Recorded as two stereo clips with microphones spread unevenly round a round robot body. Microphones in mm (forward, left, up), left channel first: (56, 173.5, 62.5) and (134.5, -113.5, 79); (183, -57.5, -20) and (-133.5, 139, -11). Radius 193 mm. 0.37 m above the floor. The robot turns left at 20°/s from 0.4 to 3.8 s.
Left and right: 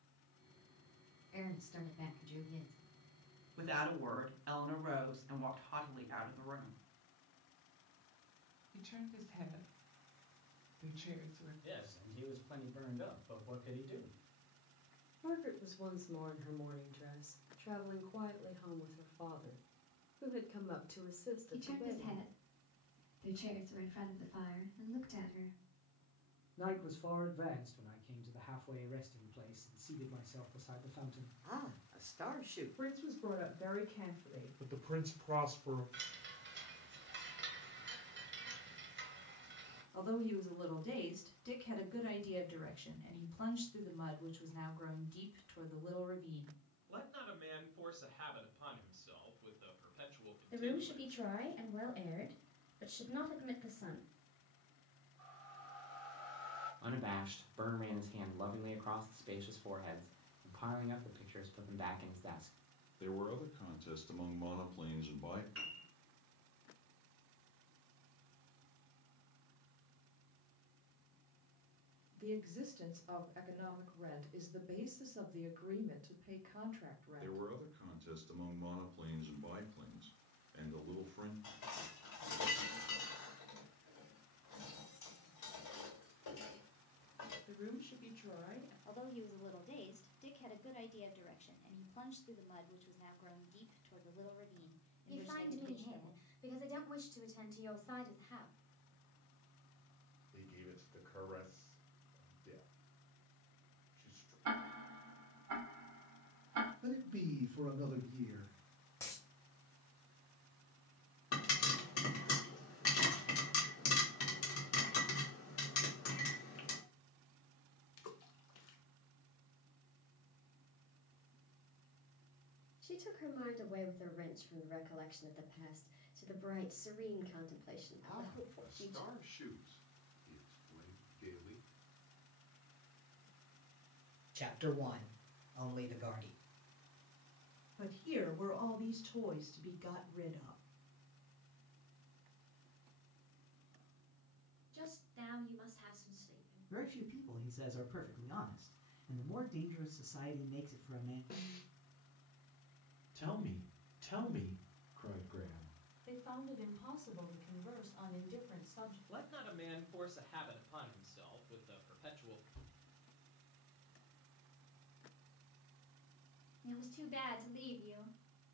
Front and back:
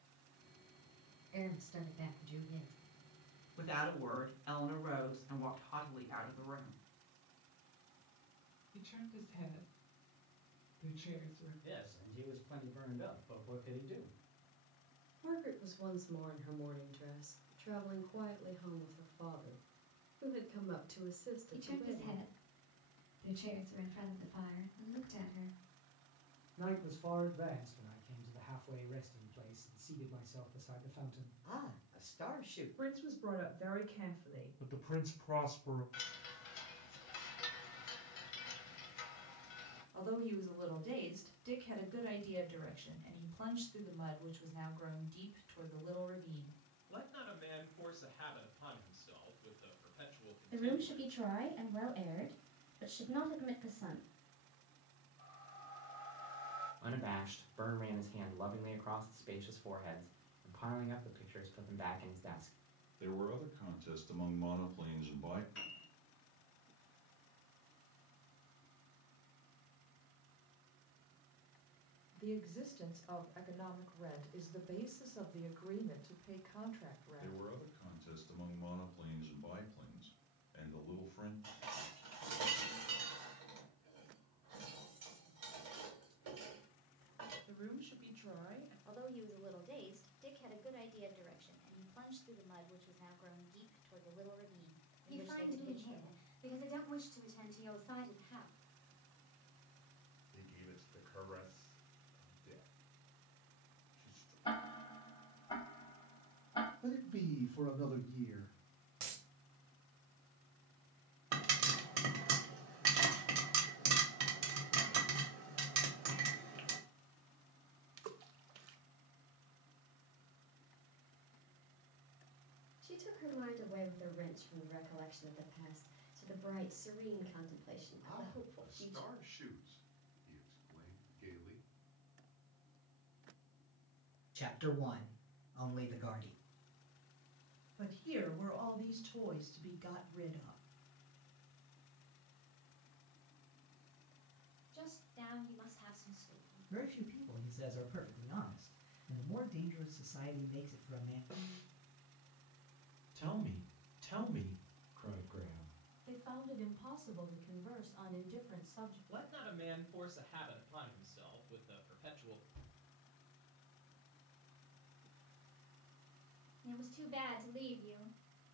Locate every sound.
1.3 s a woman speaking: 135° left, 1.6 m; by 2.7 s 105° left, 1.6 m
3.6 s a woman speaking: 55° right, 1.2 m; by 6.7 s 60° right, 1.2 m
8.7 s a woman speaking: 25° left, 1.4 m
11.6 s a man speaking: 50° left, 1.6 m
15.2 s a woman speaking: 175° left, 0.8 m
21.5 s a woman speaking: 105° left, 1.9 m
26.6 s a man speaking: 105° left, 0.9 m
31.4 s a man speaking: 5° left, 0.8 m
32.8 s a man speaking: 175° left, 0.9 m
34.6 s a man speaking: 15° right, 0.9 m
35.9 s a chime: 15° right, 0.7 m
39.9 s a woman speaking: 110° left, 1.5 m
46.9 s a man speaking: 65° right, 1.1 m
50.5 s a woman speaking: 160° left, 1.5 m
55.2 s a whoosh: 90° right, 1.2 m
56.8 s a man speaking: 135° right, 0.8 m
63.0 s a man speaking: 125° left, 0.8 m
65.5 s a piano: 70° right, 1.8 m
72.1 s a woman speaking: 115° right, 0.8 m
77.2 s a man speaking: 60° right, 0.9 m
81.4 s dishes clattering: 115° left, 1.5 m
87.5 s a woman speaking: 130° left, 0.9 m
88.8 s a woman speaking: 55° left, 0.9 m
95.1 s a woman speaking: 40° left, 1.4 m
100.3 s a man speaking: 50° left, 1.5 m
104.5 s ticking: 110° right, 0.6 m
106.8 s a man speaking: 125° right, 1.0 m
109.0 s a dropped coin: straight behind, 0.5 m
111.3 s a pop: 140° left, 0.9 m
118.0 s a splash: 130° left, 0.6 m
122.8 s a woman speaking: 90° left, 1.4 m
128.0 s a man speaking: 105° left, 1.4 m
134.3 s a man speaking: 35° right, 1.1 m
137.8 s a woman speaking: 95° left, 1.5 m
144.7 s a woman speaking: 110° right, 1.1 m
146.7 s a man speaking: 45° left, 1.9 m
151.3 s a snare drum: 50° left, 0.8 m
153.2 s a man speaking: 75° left, 1.3 m
156.1 s a woman speaking: 150° left, 1.7 m
159.1 s a man speaking: 175° right, 0.8 m
162.5 s a thud: 110° left, 1.5 m
166.6 s a woman speaking: 80° left, 1.3 m